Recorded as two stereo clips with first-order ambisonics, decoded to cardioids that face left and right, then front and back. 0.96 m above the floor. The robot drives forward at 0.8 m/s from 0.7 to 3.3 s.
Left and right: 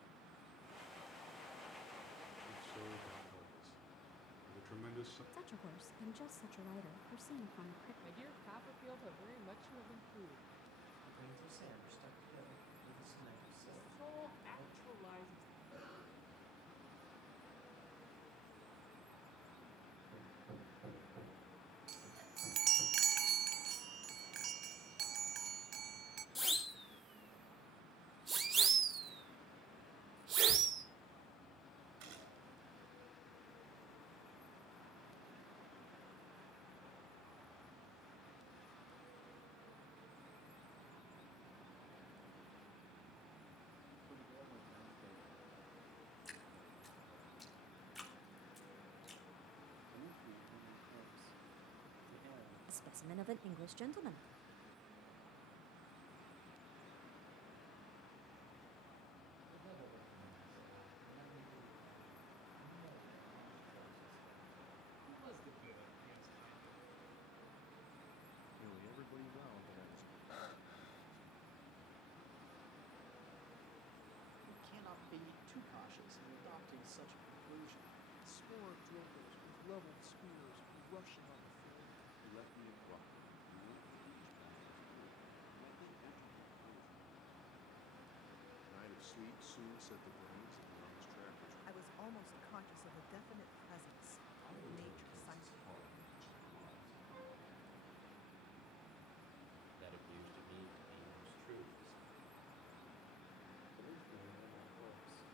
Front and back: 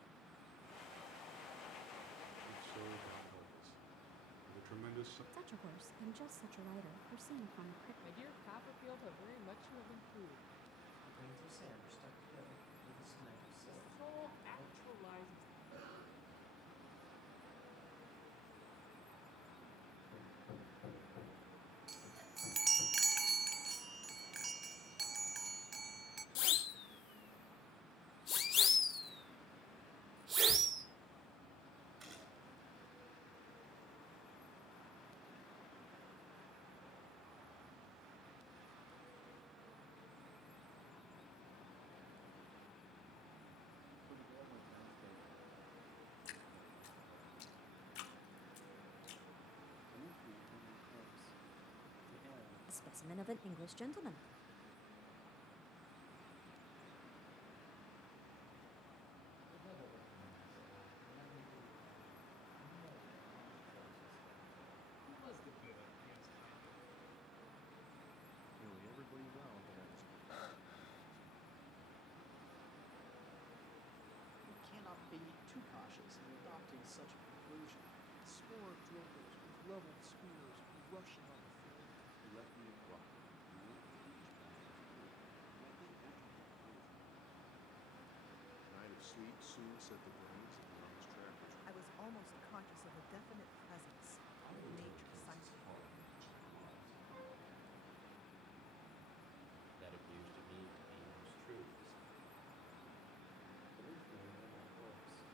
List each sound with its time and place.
2.5 s a man speaking: straight behind, 1.6 m
5.3 s a woman speaking: 150° left, 0.9 m
8.0 s a woman speaking: 10° right, 0.7 m
11.1 s a man speaking: 95° right, 6.5 m
13.7 s a woman speaking: 25° left, 4 m
15.6 s a cough: 175° right, 8.5 m
20.1 s hammering: 30° right, 4.5 m
21.9 s a chime: 115° right, 1.0 m
26.4 s a siren: 5° left, 2.5 m; by 30.8 s 130° right, 2.0 m
32.0 s a gunshot: 105° right, 10 m
44.1 s a man speaking: 160° right, 1.6 m
46.2 s dripping: straight ahead, 4 m
49.9 s a man speaking: 95° right, 1.9 m
52.7 s a woman speaking: 90° right, 0.8 m
59.5 s a man speaking: 70° right, 4.5 m
65.1 s a man speaking: 55° right, 7.5 m
68.6 s a man speaking: 90° left, 0.7 m
70.3 s breathing: 45° left, 3 m
74.5 s a man speaking: 95° right, 1.8 m
78.2 s a woman speaking: 100° left, 0.7 m
82.2 s a man speaking: 95° left, 2 m
88.6 s a man speaking: 40° left, 2 m
91.7 s a woman speaking: 55° left, 0.8 m
94.4 s a man speaking: 175° left, 7 m
97.1 s a flute: 145° right, 8.5 m
99.8 s a man speaking: 115° right, 4 m
103.8 s a man speaking: 85° left, 3.5 m